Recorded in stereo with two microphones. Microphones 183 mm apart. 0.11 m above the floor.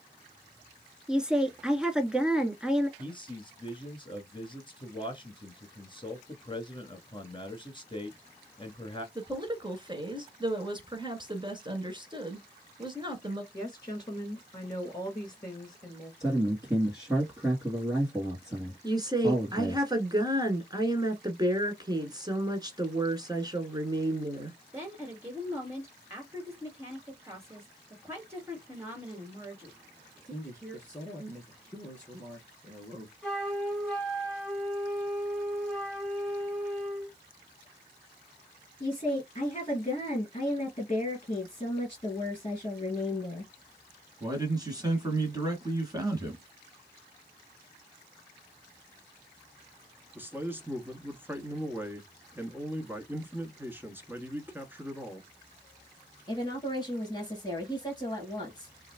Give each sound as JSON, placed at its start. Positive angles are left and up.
{"t": 1.1, "sound": "a woman speaking", "side_deg": -5, "distance_m": 1.1}
{"t": 3.0, "sound": "a man speaking", "side_deg": 25, "distance_m": 1.2}
{"t": 9.2, "sound": "a woman speaking", "side_deg": -25, "distance_m": 1.2}
{"t": 13.5, "sound": "a woman speaking", "side_deg": 25, "distance_m": 1.3}
{"t": 16.2, "sound": "a man speaking", "side_deg": -20, "distance_m": 2.5}
{"t": 18.8, "sound": "a woman speaking", "side_deg": -20, "distance_m": 1.1}
{"t": 24.7, "sound": "a woman speaking", "side_deg": -15, "distance_m": 2.0}
{"t": 30.2, "sound": "a man speaking", "side_deg": 5, "distance_m": 1.6}
{"t": 33.2, "sound": "a flute", "side_deg": 5, "distance_m": 1.2}
{"t": 38.8, "sound": "a woman speaking", "side_deg": 35, "distance_m": 1.9}
{"t": 44.2, "sound": "a man speaking", "side_deg": -20, "distance_m": 1.8}
{"t": 50.1, "sound": "a man speaking", "side_deg": -10, "distance_m": 1.1}
{"t": 56.3, "sound": "a woman speaking", "side_deg": 25, "distance_m": 2.0}